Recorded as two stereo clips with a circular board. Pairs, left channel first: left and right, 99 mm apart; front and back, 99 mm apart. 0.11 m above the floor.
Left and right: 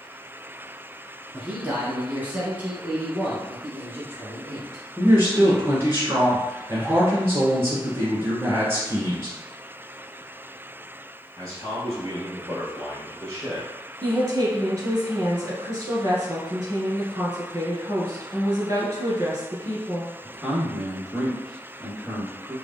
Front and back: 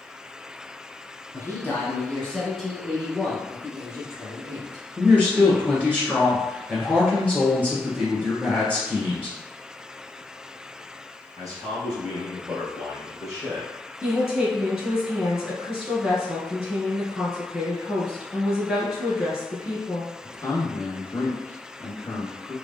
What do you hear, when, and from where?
1.3 s a man speaking: 25° right, 1.6 m; by 4.8 s 160° right, 1.8 m
5.0 s a woman speaking: 125° right, 1.5 m
11.4 s a man speaking: 135° right, 1.9 m
14.0 s a woman speaking: 110° right, 1.9 m
20.2 s a man speaking: 15° right, 1.1 m